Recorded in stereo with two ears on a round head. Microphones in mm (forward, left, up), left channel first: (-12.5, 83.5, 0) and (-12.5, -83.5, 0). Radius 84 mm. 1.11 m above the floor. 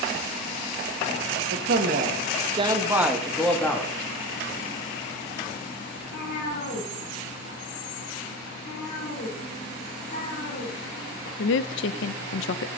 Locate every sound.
1.5 s a man speaking: 65° right (ahead or behind), 1.9 m; by 3.9 s 15° left (ahead or behind), 2 m
6.0 s a cat meowing: 65° left (ahead or behind), 5.5 m
11.4 s a woman speaking: 70° left (ahead or behind), 0.6 m